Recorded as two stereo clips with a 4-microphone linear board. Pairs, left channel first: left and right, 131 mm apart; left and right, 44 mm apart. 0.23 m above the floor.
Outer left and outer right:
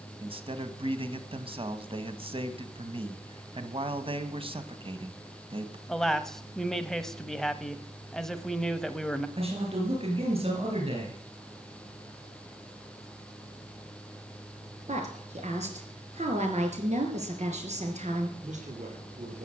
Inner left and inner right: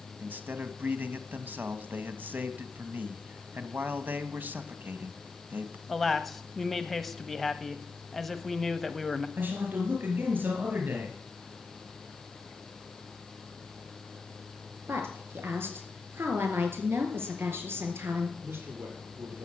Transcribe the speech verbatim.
Instead of breathing it themselves, they had saved it for me, and while they were suffocating, they... Alas, we made haste to be happy, as if we knew that we were not... I shall have to look again some other day. But, he asked, how am I to know the Sylvester Centaur? Mister Webb will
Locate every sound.
0.2 s a man speaking: 45° right (ahead or behind), 1.5 m
5.9 s a man speaking: 5° left (ahead or behind), 1.1 m
9.4 s a man speaking: 50° right (ahead or behind), 4 m
14.9 s a woman speaking: 60° right (ahead or behind), 4 m
18.4 s a man speaking: 65° right (ahead or behind), 6 m